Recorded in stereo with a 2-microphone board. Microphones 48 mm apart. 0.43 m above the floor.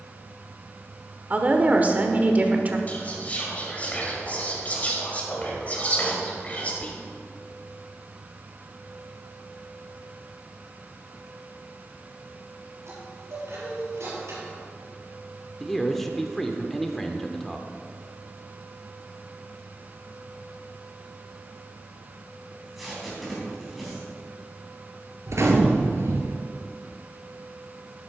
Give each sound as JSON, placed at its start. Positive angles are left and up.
{"t": 1.3, "sound": "a woman speaking", "side_deg": -30, "distance_m": 1.1}
{"t": 2.9, "sound": "whispering", "side_deg": 30, "distance_m": 2.5}
{"t": 6.8, "sound": "whispering", "side_deg": 25, "distance_m": 0.8}
{"t": 12.9, "sound": "a chime", "side_deg": -75, "distance_m": 4.0}
{"t": 15.6, "sound": "a man speaking", "side_deg": 5, "distance_m": 0.8}
{"t": 22.5, "sound": "tape being pulled", "side_deg": -5, "distance_m": 3.5}
{"t": 25.3, "sound": "a gunshot", "side_deg": -75, "distance_m": 1.4}